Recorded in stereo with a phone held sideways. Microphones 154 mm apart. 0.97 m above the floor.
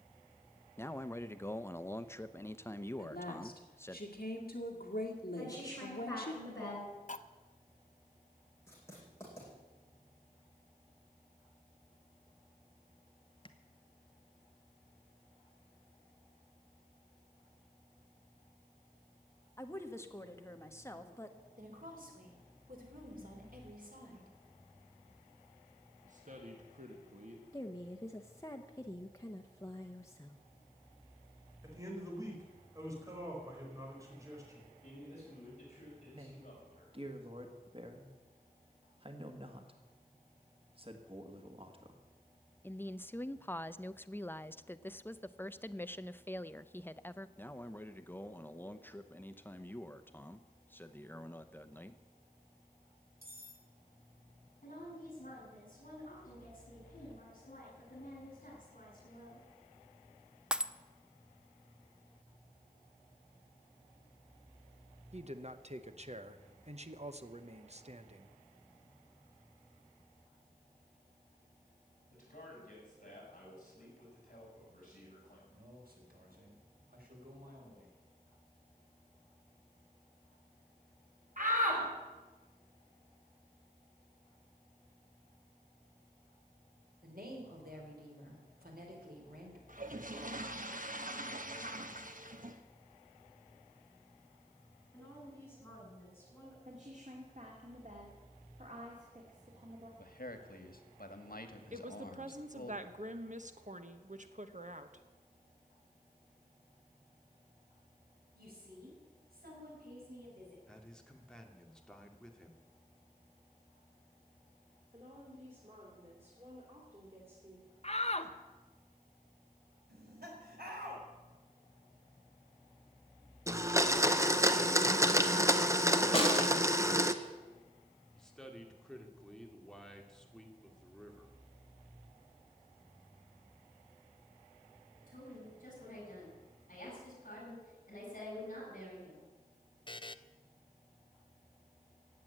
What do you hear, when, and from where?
0.8 s a man speaking: 15° left (ahead or behind), 0.7 m
3.0 s a woman speaking: 70° left (ahead or behind), 2 m
5.4 s a woman speaking: 20° left (ahead or behind), 10 m
7.1 s cutlery clinking: 55° left (ahead or behind), 0.7 m
8.7 s writing: 20° left (ahead or behind), 9.5 m
13.4 s tapping: 35° left (ahead or behind), 1.0 m
19.6 s a woman speaking: 15° left (ahead or behind), 1.4 m
21.6 s a woman speaking: 65° right (ahead or behind), 4 m
26.0 s a man speaking: 55° right (ahead or behind), 1.7 m
27.5 s a woman speaking: 20° left (ahead or behind), 0.8 m
31.6 s a man speaking: 20° right (ahead or behind), 5 m
34.8 s a man speaking: 45° left (ahead or behind), 5.5 m
36.1 s a man speaking: 35° right (ahead or behind), 1.6 m
42.6 s a woman speaking: 15° left (ahead or behind), 0.5 m
47.4 s a man speaking: 10° left (ahead or behind), 0.8 m
53.2 s cutlery clinking: 80° left, 1.3 m
54.6 s a woman speaking: 60° left (ahead or behind), 7 m
60.5 s breaking glass: 5° right (ahead or behind), 0.6 m
65.1 s a man speaking: 45° right (ahead or behind), 0.9 m
72.1 s a man speaking: 55° left (ahead or behind), 8 m
75.5 s a man speaking: 75° right (ahead or behind), 5 m
81.4 s a shout: 60° right (ahead or behind), 4.5 m
87.0 s a woman speaking: 75° right (ahead or behind), 4.5 m
89.7 s a toilet flushing: 60° right (ahead or behind), 1.1 m
94.9 s a woman speaking: 15° left (ahead or behind), 9.5 m
96.7 s a woman speaking: 50° right (ahead or behind), 2.5 m
100.0 s a man speaking: 70° left (ahead or behind), 1.6 m
101.7 s a woman speaking: 55° right (ahead or behind), 1.1 m
108.3 s a woman speaking: 80° right, 5.5 m
110.7 s a man speaking: 5° left (ahead or behind), 2 m
114.9 s a woman speaking: 45° right (ahead or behind), 3 m
117.8 s a shout: 40° left (ahead or behind), 1.1 m
119.9 s laughter: 80° right, 6 m
123.5 s a blender: 20° right (ahead or behind), 0.8 m
126.1 s a snare drum: 35° left (ahead or behind), 3 m
128.1 s a man speaking: 5° left (ahead or behind), 2 m
135.1 s a woman speaking: 55° left (ahead or behind), 8 m
139.9 s a buzzer: 30° left (ahead or behind), 0.5 m